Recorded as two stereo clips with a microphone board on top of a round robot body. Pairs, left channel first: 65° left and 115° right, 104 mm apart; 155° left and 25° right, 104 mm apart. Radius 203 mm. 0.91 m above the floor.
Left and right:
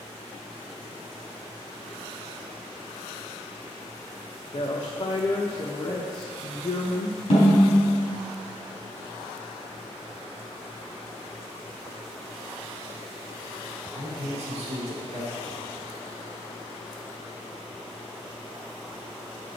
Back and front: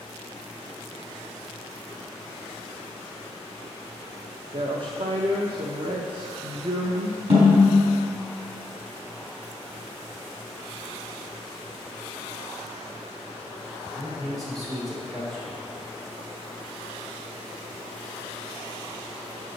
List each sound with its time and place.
4.5 s a woman speaking: 20° left, 0.8 m
7.3 s a snare drum: 15° left, 3 m
13.9 s a man speaking: 80° right, 2.5 m